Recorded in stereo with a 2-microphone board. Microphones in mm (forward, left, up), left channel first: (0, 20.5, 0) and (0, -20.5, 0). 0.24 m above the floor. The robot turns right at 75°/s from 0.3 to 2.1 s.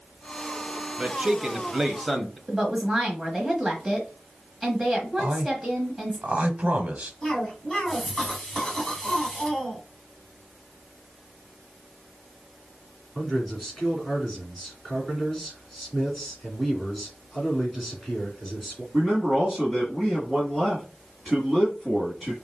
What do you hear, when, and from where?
1.0 s a man speaking: 20° right (ahead or behind), 0.9 m; by 2.4 s centre (ahead or behind), 0.9 m
2.5 s a woman speaking: 5° right (ahead or behind), 1.1 m
5.2 s a man speaking: 35° right (ahead or behind), 1.1 m
7.2 s a cough: 10° left (ahead or behind), 2.5 m
13.2 s a man speaking: centre (ahead or behind), 2.5 m
18.9 s a man speaking: centre (ahead or behind), 1.6 m